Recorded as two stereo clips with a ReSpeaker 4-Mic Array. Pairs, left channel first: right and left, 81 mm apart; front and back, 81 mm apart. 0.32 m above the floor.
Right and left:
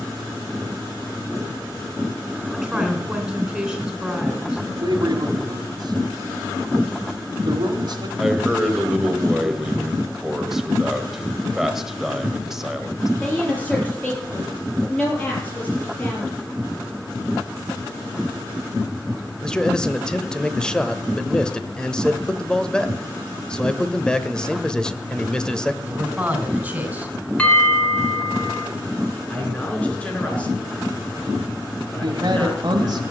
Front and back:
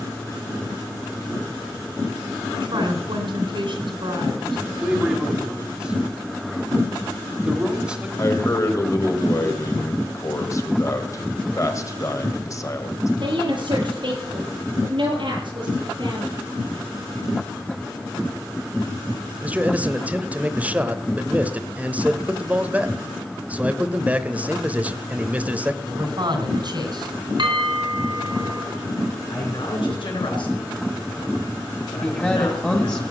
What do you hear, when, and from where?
2.5 s a woman speaking: 175° left, 3.5 m
4.8 s a man speaking: 100° left, 1.5 m
8.2 s a man speaking: 10° left, 1.7 m
13.2 s a woman speaking: 160° right, 7 m
19.4 s a man speaking: 155° right, 0.9 m
25.9 s a man speaking: 160° left, 3 m
27.4 s a bell: 165° right, 2.5 m
29.3 s a man speaking: 15° right, 5 m
32.0 s a woman speaking: 70° left, 1.5 m